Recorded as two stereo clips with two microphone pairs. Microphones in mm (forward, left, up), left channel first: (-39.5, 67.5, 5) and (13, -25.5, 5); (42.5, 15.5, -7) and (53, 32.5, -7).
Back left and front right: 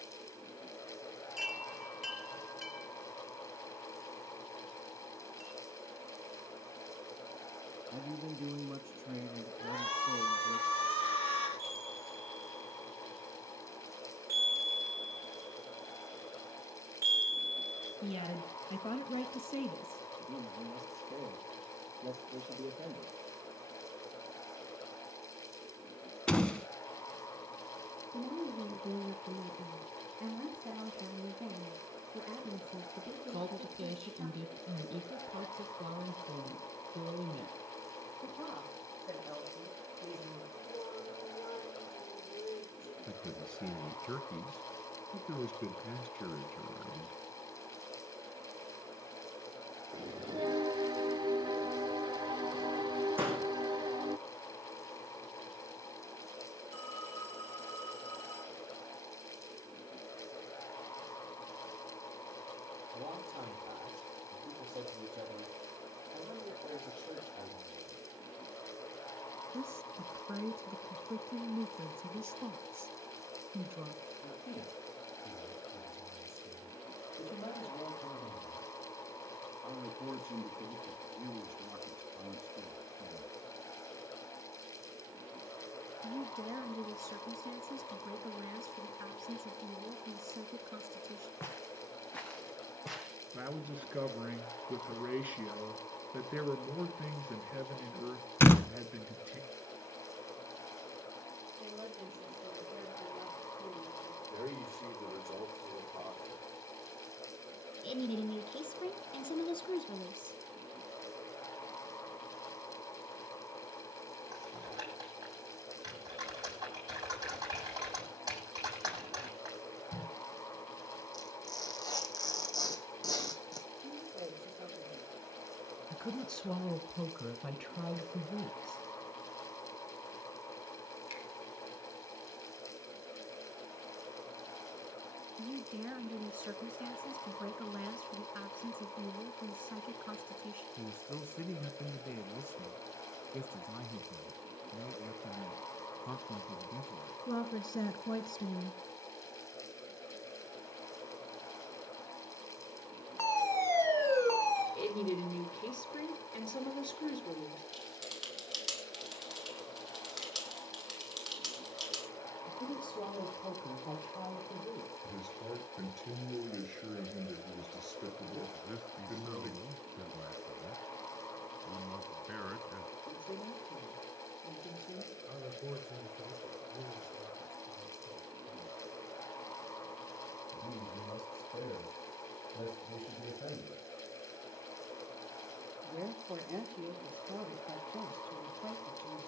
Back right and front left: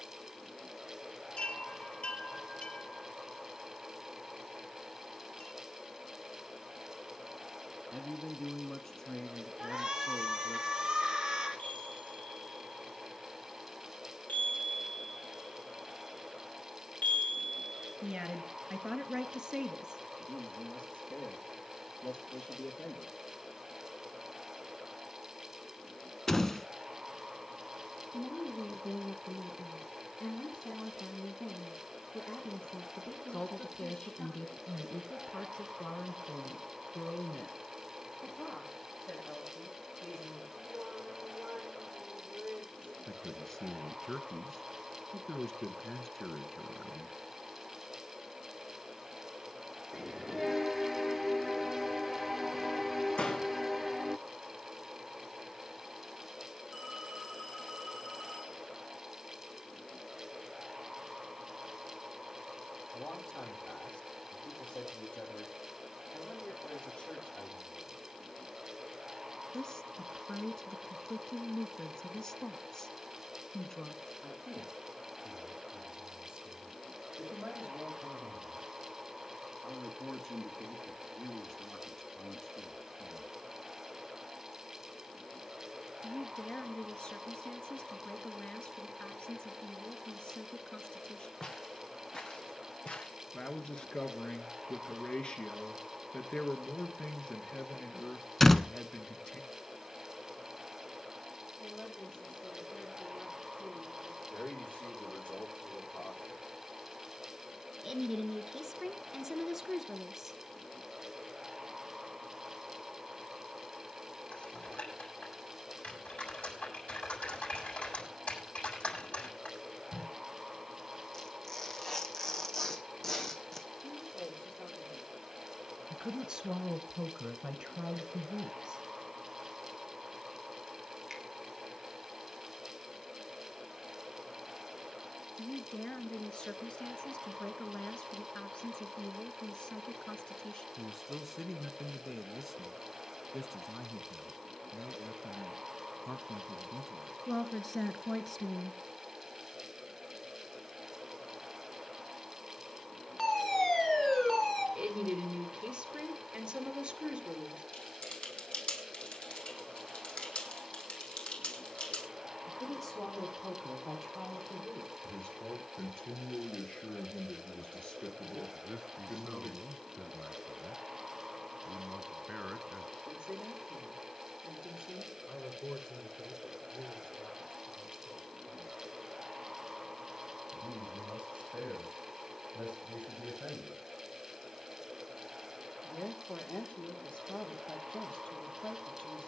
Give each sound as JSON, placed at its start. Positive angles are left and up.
{"t": 1.4, "sound": "a chime", "azimuth_deg": -150, "distance_m": 1.2}
{"t": 7.9, "sound": "a man speaking", "azimuth_deg": -80, "distance_m": 1.2}
{"t": 9.6, "sound": "a shout", "azimuth_deg": 115, "distance_m": 3.5}
{"t": 11.6, "sound": "a chime", "azimuth_deg": -120, "distance_m": 6.5}
{"t": 18.0, "sound": "a woman speaking", "azimuth_deg": 110, "distance_m": 2.0}
{"t": 20.2, "sound": "a man speaking", "azimuth_deg": -115, "distance_m": 3.0}
{"t": 26.3, "sound": "a door slam", "azimuth_deg": -175, "distance_m": 0.8}
{"t": 28.1, "sound": "a woman speaking", "azimuth_deg": -135, "distance_m": 3.5}
{"t": 33.3, "sound": "a woman speaking", "azimuth_deg": -85, "distance_m": 5.5}
{"t": 38.2, "sound": "a woman speaking", "azimuth_deg": 180, "distance_m": 8.5}
{"t": 40.5, "sound": "singing", "azimuth_deg": 95, "distance_m": 4.5}
{"t": 43.1, "sound": "a man speaking", "azimuth_deg": -170, "distance_m": 1.2}
{"t": 49.9, "sound": "a bell", "azimuth_deg": -15, "distance_m": 0.8}
{"t": 53.2, "sound": "a door slam", "azimuth_deg": -130, "distance_m": 5.5}
{"t": 56.7, "sound": "a phone ringing", "azimuth_deg": 135, "distance_m": 4.5}
{"t": 62.9, "sound": "a man speaking", "azimuth_deg": -110, "distance_m": 5.5}
{"t": 69.5, "sound": "a woman speaking", "azimuth_deg": -100, "distance_m": 1.3}
{"t": 74.2, "sound": "a man speaking", "azimuth_deg": 110, "distance_m": 5.5}
{"t": 79.6, "sound": "a man speaking", "azimuth_deg": -95, "distance_m": 1.5}
{"t": 86.0, "sound": "a woman speaking", "azimuth_deg": -105, "distance_m": 2.0}
{"t": 91.4, "sound": "footsteps", "azimuth_deg": -175, "distance_m": 4.0}
{"t": 93.3, "sound": "a man speaking", "azimuth_deg": -130, "distance_m": 2.5}
{"t": 98.4, "sound": "a door slam", "azimuth_deg": 160, "distance_m": 1.1}
{"t": 101.6, "sound": "a woman speaking", "azimuth_deg": -150, "distance_m": 4.0}
{"t": 104.3, "sound": "a man speaking", "azimuth_deg": -125, "distance_m": 7.0}
{"t": 107.8, "sound": "a woman speaking", "azimuth_deg": 130, "distance_m": 1.6}
{"t": 114.3, "sound": "typing on a keyboard", "azimuth_deg": -115, "distance_m": 7.0}
{"t": 121.1, "sound": "tearing paper", "azimuth_deg": 170, "distance_m": 1.6}
{"t": 123.8, "sound": "a man speaking", "azimuth_deg": -115, "distance_m": 5.0}
{"t": 125.9, "sound": "a woman speaking", "azimuth_deg": 40, "distance_m": 1.5}
{"t": 131.1, "sound": "a finger snap", "azimuth_deg": 140, "distance_m": 3.5}
{"t": 135.4, "sound": "a woman speaking", "azimuth_deg": -125, "distance_m": 1.6}
{"t": 140.8, "sound": "a man speaking", "azimuth_deg": 125, "distance_m": 1.1}
{"t": 147.3, "sound": "a woman speaking", "azimuth_deg": 160, "distance_m": 1.8}
{"t": 153.2, "sound": "a fire alarm", "azimuth_deg": 175, "distance_m": 3.0}
{"t": 154.8, "sound": "a woman speaking", "azimuth_deg": 85, "distance_m": 2.5}
{"t": 157.7, "sound": "typing on a keyboard", "azimuth_deg": -150, "distance_m": 3.0}
{"t": 162.5, "sound": "a woman speaking", "azimuth_deg": 160, "distance_m": 6.0}
{"t": 165.0, "sound": "a man speaking", "azimuth_deg": -150, "distance_m": 3.0}
{"t": 168.6, "sound": "a man speaking", "azimuth_deg": 20, "distance_m": 1.4}
{"t": 173.1, "sound": "a woman speaking", "azimuth_deg": 100, "distance_m": 3.0}
{"t": 175.3, "sound": "a man speaking", "azimuth_deg": -140, "distance_m": 9.5}
{"t": 180.5, "sound": "a man speaking", "azimuth_deg": 95, "distance_m": 8.0}
{"t": 185.8, "sound": "a woman speaking", "azimuth_deg": -130, "distance_m": 3.5}